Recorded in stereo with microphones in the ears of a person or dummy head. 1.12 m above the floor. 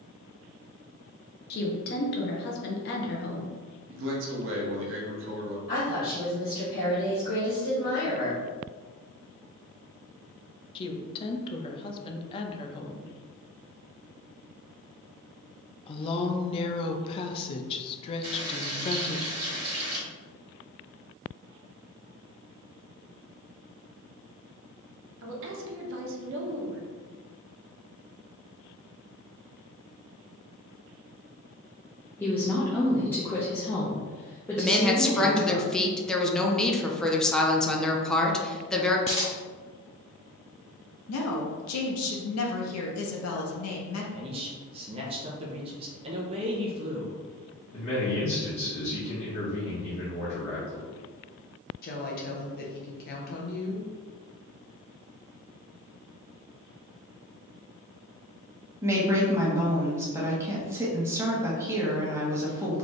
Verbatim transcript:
He would tend to her husband and her home. I thought she was Mister Paraday's greatest admirer. He would tend to her husband and her home. A long, narrow passage stretched in front of her. I will ask your advice no more. He was not only to quit his home, but the men had sprung to their feet. There was no need for further silence on their part. The very... No, James should never hear Isabella's name mentioned. And he snatched up the breeches, and away he flew. In many instances, he can intervene even more directly. Shall I tell him that he can count on you? May break my bones, but I can't sit and starve up here, and I was a fool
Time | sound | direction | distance
1.5 | a woman speaking | 50° left (ahead or behind) | 0.8 m
3.9 | a man speaking | 70° right (ahead or behind) | 1.4 m
5.7 | a woman speaking | 40° left (ahead or behind) | 1.9 m
10.8 | a woman speaking | 35° left (ahead or behind) | 0.6 m
15.9 | a woman speaking | 35° left (ahead or behind) | 0.6 m
18.2 | a running tap | 30° right (ahead or behind) | 1.9 m
25.2 | a woman speaking | 60° right (ahead or behind) | 1.1 m
32.2 | a woman speaking | 5° left (ahead or behind) | 0.8 m
34.6 | a woman speaking | 10° left (ahead or behind) | 0.6 m
39.1 | a camera shutter | 35° left (ahead or behind) | 1.7 m
41.1 | a woman speaking | 85° left | 1.1 m
44.1 | a man speaking | 30° right (ahead or behind) | 0.8 m
47.7 | a man speaking | 25° left (ahead or behind) | 1.6 m
51.8 | a woman speaking | 45° left (ahead or behind) | 0.9 m
58.8 | a woman speaking | 10° right (ahead or behind) | 1.3 m